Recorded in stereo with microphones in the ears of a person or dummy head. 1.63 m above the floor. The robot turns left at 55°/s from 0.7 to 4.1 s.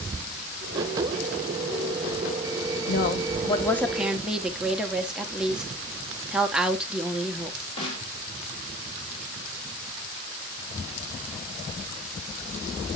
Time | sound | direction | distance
2.9 | a woman speaking | 65° left | 1.3 m
7.8 | a snare drum | 25° left (ahead or behind) | 3.5 m